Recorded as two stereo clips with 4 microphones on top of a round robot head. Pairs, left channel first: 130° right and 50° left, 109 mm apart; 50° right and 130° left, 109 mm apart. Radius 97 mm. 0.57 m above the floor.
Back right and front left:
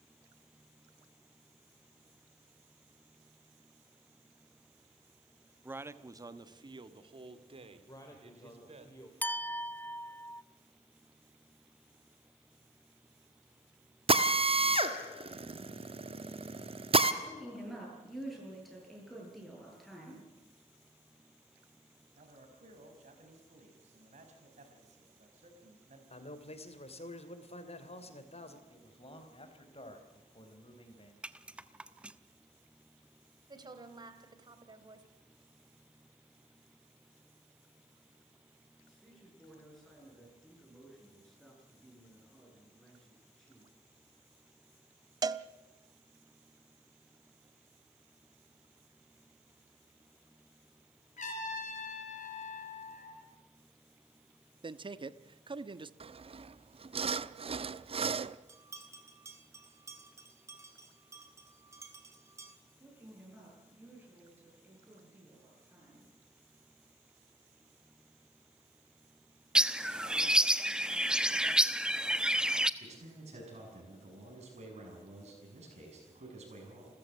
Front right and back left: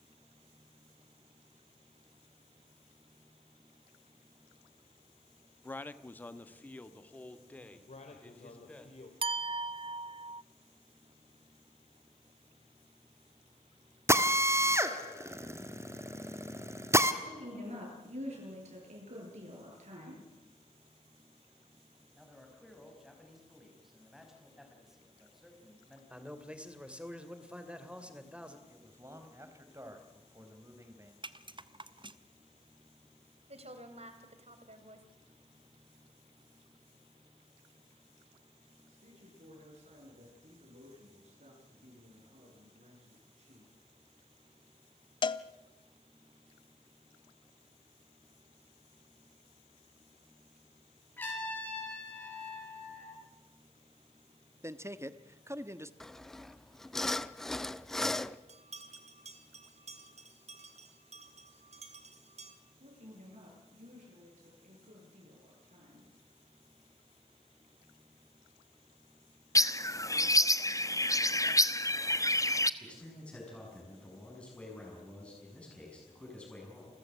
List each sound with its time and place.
5.6 s a man speaking: straight ahead, 1.2 m; by 8.9 s 30° left, 3 m
7.9 s a man speaking: 65° right, 2.5 m
9.2 s a clink: 160° left, 0.5 m
14.1 s a drill: 70° left, 1.6 m
17.2 s a woman speaking: 145° left, 9.5 m
22.1 s a man speaking: 40° left, 5.5 m
26.1 s a man speaking: 150° right, 2.5 m
28.7 s a man speaking: 165° right, 3.5 m
31.2 s a rattle: 130° left, 1.1 m
33.5 s a woman speaking: 105° left, 3 m
38.9 s a man speaking: 145° left, 9 m
45.2 s a cowbell: 5° right, 0.7 m
51.2 s a trumpet: 125° right, 4.5 m
54.6 s a man speaking: 70° left, 1.1 m
56.0 s sawing: 35° left, 0.7 m
58.5 s a bell: 115° left, 2.5 m
62.8 s a woman speaking: 125° left, 10 m
69.5 s a bird: 25° right, 1.1 m
72.8 s a man speaking: 30° left, 6 m